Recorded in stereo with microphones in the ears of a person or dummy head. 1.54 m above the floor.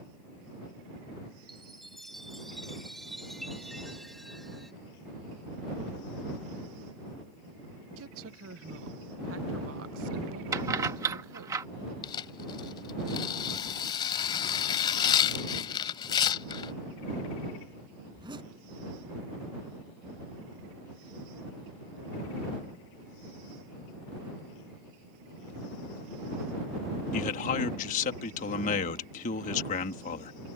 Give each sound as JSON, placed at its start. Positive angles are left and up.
{"t": 1.5, "sound": "a chime", "side_deg": 0}
{"t": 8.0, "sound": "a woman speaking", "side_deg": -85}
{"t": 10.5, "sound": "keys jangling", "side_deg": -20}
{"t": 12.0, "sound": "tearing paper", "side_deg": 30}
{"t": 18.1, "sound": "a zipper", "side_deg": -25}
{"t": 27.1, "sound": "a man speaking", "side_deg": 45}